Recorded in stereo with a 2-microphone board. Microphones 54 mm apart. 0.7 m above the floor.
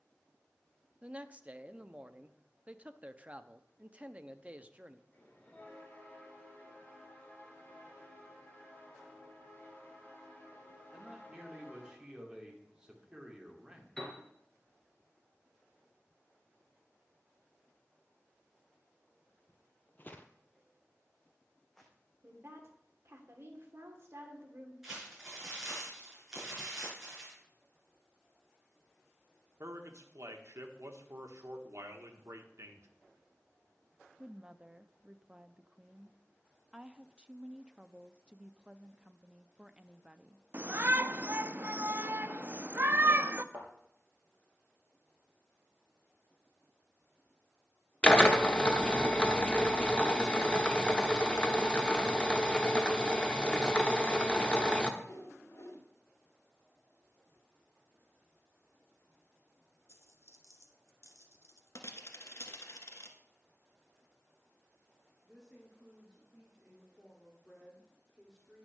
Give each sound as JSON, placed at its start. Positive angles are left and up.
{"t": 1.0, "sound": "a man speaking", "side_deg": -25, "distance_m": 0.6}
{"t": 5.1, "sound": "a bell", "side_deg": 35, "distance_m": 4.0}
{"t": 10.9, "sound": "a man speaking", "side_deg": -15, "distance_m": 2.0}
{"t": 14.0, "sound": "a piano", "side_deg": 10, "distance_m": 3.0}
{"t": 19.5, "sound": "footsteps", "side_deg": 45, "distance_m": 0.9}
{"t": 22.2, "sound": "a woman speaking", "side_deg": -55, "distance_m": 2.0}
{"t": 24.8, "sound": "crumpling", "side_deg": -5, "distance_m": 5.5}
{"t": 29.6, "sound": "a man speaking", "side_deg": -65, "distance_m": 1.4}
{"t": 34.2, "sound": "a woman speaking", "side_deg": -20, "distance_m": 0.5}
{"t": 40.5, "sound": "a shout", "side_deg": -40, "distance_m": 0.5}
{"t": 43.5, "sound": "a thud", "side_deg": -45, "distance_m": 3.5}
{"t": 48.0, "sound": "a drill", "side_deg": 20, "distance_m": 0.9}
{"t": 55.0, "sound": "a whoosh", "side_deg": 70, "distance_m": 2.0}
{"t": 59.9, "sound": "a dropped coin", "side_deg": 65, "distance_m": 1.3}
{"t": 65.2, "sound": "a woman speaking", "side_deg": 0, "distance_m": 1.9}